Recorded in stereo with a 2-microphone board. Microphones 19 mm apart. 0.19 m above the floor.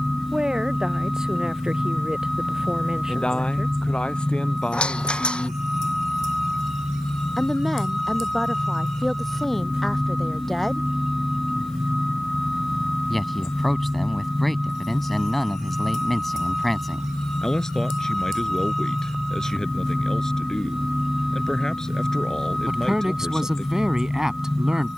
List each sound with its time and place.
0.3 s a woman speaking: 35° right (ahead or behind)
3.1 s a man speaking: 75° left (ahead or behind)
4.7 s a rattle: 80° left
7.4 s a woman speaking: 15° left (ahead or behind)
13.1 s a man speaking: 10° left (ahead or behind)
17.4 s a man speaking: 35° left (ahead or behind)
22.7 s a man speaking: 35° right (ahead or behind)